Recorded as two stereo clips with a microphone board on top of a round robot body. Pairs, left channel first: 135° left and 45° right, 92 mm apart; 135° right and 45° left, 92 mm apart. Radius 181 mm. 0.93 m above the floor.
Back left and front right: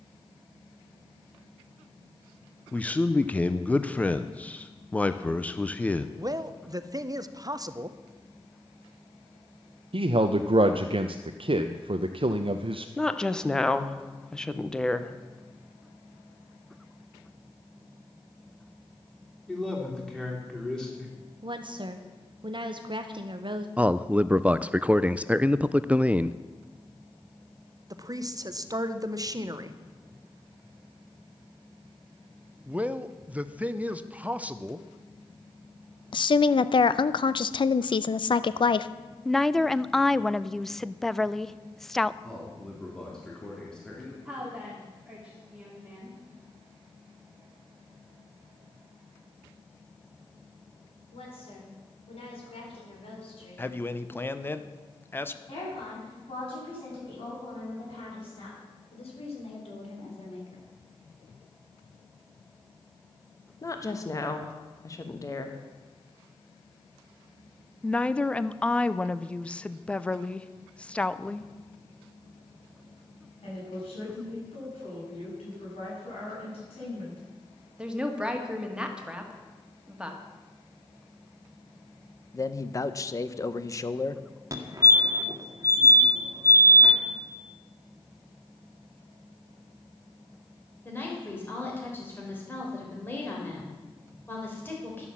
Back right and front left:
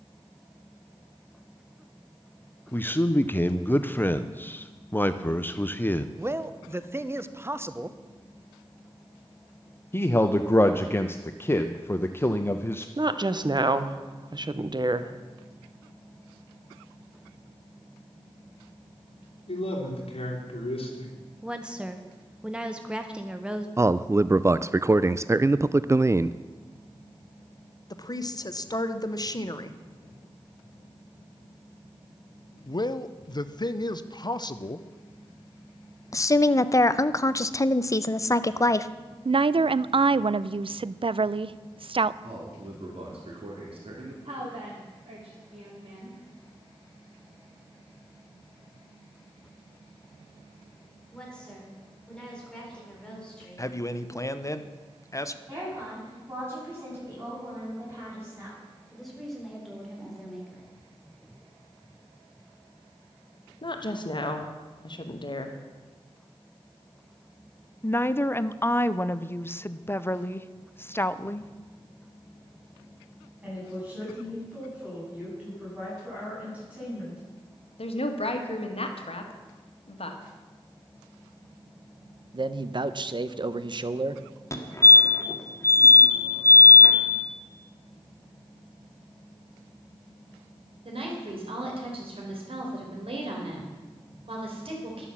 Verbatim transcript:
We soon became good friends. My purse was his. Well, the thing is possible. He held a grudge against the kid for the killing of his... Not just now. I shouldn't dare. Beloved characteristic. Once, sir, when I was grafting a rose... All LibriVox recordings are in the public domain. The priest has started the machinery. Well, the thing is possible. Assuming that there are unconscious tendencies in the psychic life. Neither am I one of you, said Beverly, stout. All LibriVox recordings are in... How then, urged the young man. Once, sir, when I was grafting a rose tree... Have you any plan, then? Asked... Thereupon, Walter presented the old woman with a pound of snuff. For this reason they adored him as their maker. Not just now. I shouldn't dare. Neither am I one of you, said Beverly, stoutly. And it was certainly thoughtful of you to provide for our entertainment. There's no bridegroom in that trap. But... Then he vouchsafed over his shoulder. The knife frees all it touches from the spells that have been laid on it, while the stick will keep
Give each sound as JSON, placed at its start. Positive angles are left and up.
{"t": 2.7, "sound": "a man speaking", "azimuth_deg": -170, "distance_m": 0.8}
{"t": 6.2, "sound": "a man speaking", "azimuth_deg": -10, "distance_m": 0.9}
{"t": 9.9, "sound": "a man speaking", "azimuth_deg": -70, "distance_m": 0.5}
{"t": 13.0, "sound": "a woman speaking", "azimuth_deg": 55, "distance_m": 1.0}
{"t": 19.5, "sound": "a man speaking", "azimuth_deg": -140, "distance_m": 3.5}
{"t": 21.4, "sound": "a woman speaking", "azimuth_deg": -35, "distance_m": 1.1}
{"t": 23.8, "sound": "a man speaking", "azimuth_deg": 20, "distance_m": 0.5}
{"t": 27.9, "sound": "a woman speaking", "azimuth_deg": -90, "distance_m": 1.0}
{"t": 32.7, "sound": "a man speaking", "azimuth_deg": -115, "distance_m": 0.8}
{"t": 36.1, "sound": "a woman speaking", "azimuth_deg": 170, "distance_m": 0.6}
{"t": 39.2, "sound": "a woman speaking", "azimuth_deg": 50, "distance_m": 0.5}
{"t": 42.2, "sound": "a man speaking", "azimuth_deg": 55, "distance_m": 3.0}
{"t": 44.2, "sound": "a woman speaking", "azimuth_deg": 40, "distance_m": 3.0}
{"t": 51.1, "sound": "a woman speaking", "azimuth_deg": 145, "distance_m": 4.5}
{"t": 53.6, "sound": "a man speaking", "azimuth_deg": -170, "distance_m": 1.0}
{"t": 55.5, "sound": "a woman speaking", "azimuth_deg": 110, "distance_m": 8.5}
{"t": 58.9, "sound": "a woman speaking", "azimuth_deg": 135, "distance_m": 4.0}
{"t": 63.6, "sound": "a woman speaking", "azimuth_deg": -170, "distance_m": 1.3}
{"t": 67.8, "sound": "a woman speaking", "azimuth_deg": -160, "distance_m": 0.7}
{"t": 73.4, "sound": "a woman speaking", "azimuth_deg": 120, "distance_m": 7.5}
{"t": 77.8, "sound": "a woman speaking", "azimuth_deg": -125, "distance_m": 1.7}
{"t": 82.3, "sound": "a man speaking", "azimuth_deg": 80, "distance_m": 0.7}
{"t": 84.5, "sound": "a fire alarm", "azimuth_deg": -85, "distance_m": 1.9}
{"t": 90.8, "sound": "a woman speaking", "azimuth_deg": 65, "distance_m": 3.5}